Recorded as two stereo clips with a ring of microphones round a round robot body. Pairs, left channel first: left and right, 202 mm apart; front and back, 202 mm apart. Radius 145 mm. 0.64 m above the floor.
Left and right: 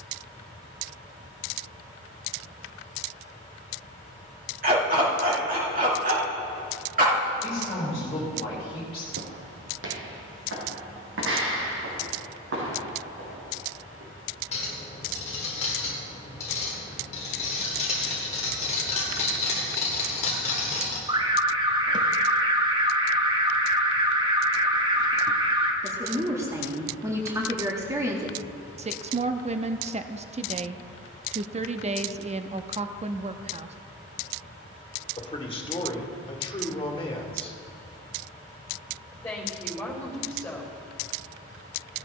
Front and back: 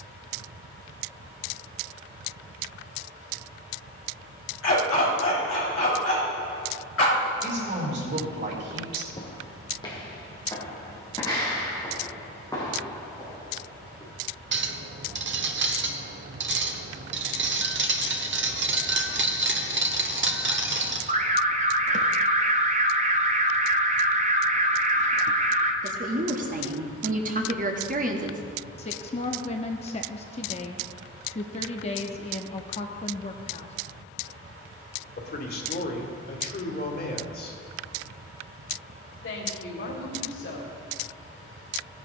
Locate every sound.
4.6 s a dog barking: 45° right, 4 m
7.4 s a woman speaking: 160° left, 4 m
9.2 s footsteps: 70° right, 1.5 m; by 14.1 s 85° right, 4.5 m
14.5 s a clink: 155° left, 1.1 m
21.1 s an alarm: 150° right, 0.7 m
25.8 s a woman speaking: 160° right, 1.1 m
28.8 s a woman speaking: 45° right, 0.6 m
35.2 s a man speaking: 30° left, 2 m
39.2 s a woman speaking: 10° left, 3.5 m